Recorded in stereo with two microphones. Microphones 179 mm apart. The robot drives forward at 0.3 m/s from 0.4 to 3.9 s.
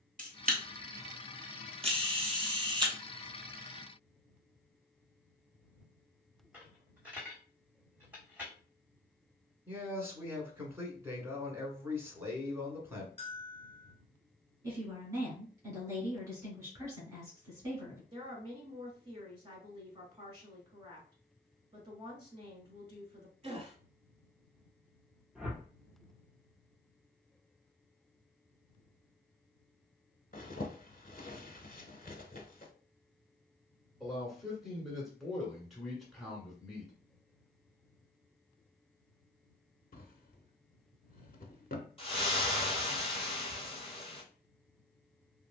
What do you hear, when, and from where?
0.2 s a camera shutter: 50° right (ahead or behind), 0.8 m; by 2.9 s 25° right (ahead or behind), 1.4 m
6.5 s a dropped coin: 10° right (ahead or behind), 2 m
9.7 s a man speaking: 15° right (ahead or behind), 1.2 m
13.2 s a bell: 35° left (ahead or behind), 1.3 m
14.6 s a woman speaking: 20° right (ahead or behind), 1.7 m
18.1 s a woman speaking: 25° right (ahead or behind), 1.4 m
23.4 s a gasp: 35° right (ahead or behind), 0.8 m
25.4 s a whoosh: 5° right (ahead or behind), 1.3 m
30.3 s a zipper: 50° left (ahead or behind), 0.5 m
34.0 s a man speaking: centre (ahead or behind), 2.0 m
39.9 s a drawer: 55° left (ahead or behind), 0.5 m
42.0 s a splash: 35° left (ahead or behind), 1.3 m